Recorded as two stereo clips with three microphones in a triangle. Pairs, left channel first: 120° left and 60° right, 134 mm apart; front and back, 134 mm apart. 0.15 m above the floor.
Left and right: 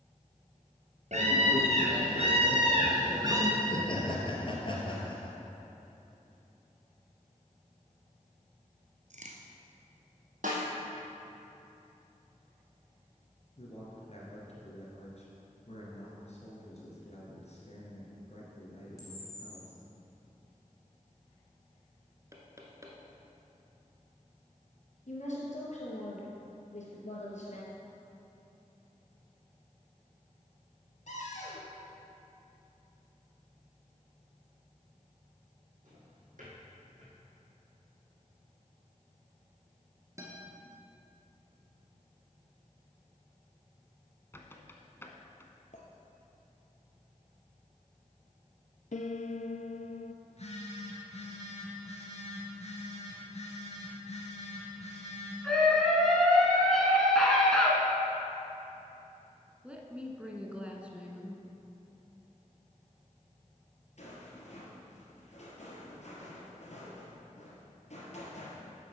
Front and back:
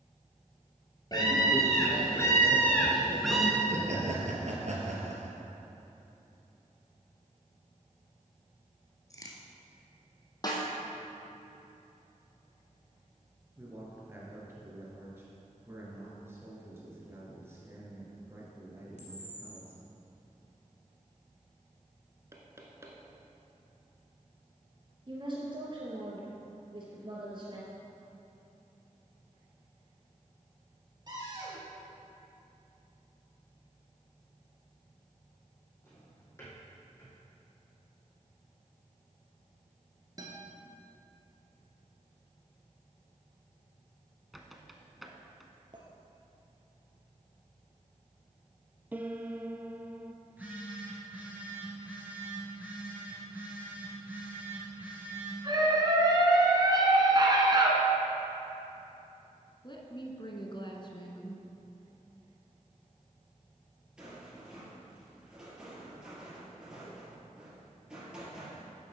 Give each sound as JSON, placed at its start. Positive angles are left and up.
{"t": 1.1, "sound": "a scream", "azimuth_deg": -55, "distance_m": 2.0}
{"t": 3.6, "sound": "laughter", "azimuth_deg": 165, "distance_m": 2.5}
{"t": 9.1, "sound": "a crack", "azimuth_deg": -60, "distance_m": 1.2}
{"t": 10.4, "sound": "a snare drum", "azimuth_deg": -60, "distance_m": 1.8}
{"t": 13.6, "sound": "a man speaking", "azimuth_deg": 115, "distance_m": 3.0}
{"t": 19.0, "sound": "a camera shutter", "azimuth_deg": 180, "distance_m": 2.5}
{"t": 22.3, "sound": "knocking", "azimuth_deg": -120, "distance_m": 1.3}
{"t": 25.1, "sound": "a woman speaking", "azimuth_deg": 130, "distance_m": 3.0}
{"t": 31.1, "sound": "a cupboard door", "azimuth_deg": 125, "distance_m": 2.5}
{"t": 35.8, "sound": "a drawer", "azimuth_deg": -70, "distance_m": 3.5}
{"t": 40.2, "sound": "a guitar", "azimuth_deg": -125, "distance_m": 1.8}
{"t": 44.3, "sound": "a squeak", "azimuth_deg": 90, "distance_m": 0.8}
{"t": 45.7, "sound": "a clink", "azimuth_deg": 130, "distance_m": 1.8}
{"t": 48.9, "sound": "a piano", "azimuth_deg": 105, "distance_m": 0.5}
{"t": 50.2, "sound": "a phone buzzing", "azimuth_deg": 105, "distance_m": 2.0}
{"t": 55.4, "sound": "a scream", "azimuth_deg": -160, "distance_m": 1.8}
{"t": 59.6, "sound": "a woman speaking", "azimuth_deg": 15, "distance_m": 1.3}
{"t": 64.0, "sound": "a rattle", "azimuth_deg": 95, "distance_m": 3.0}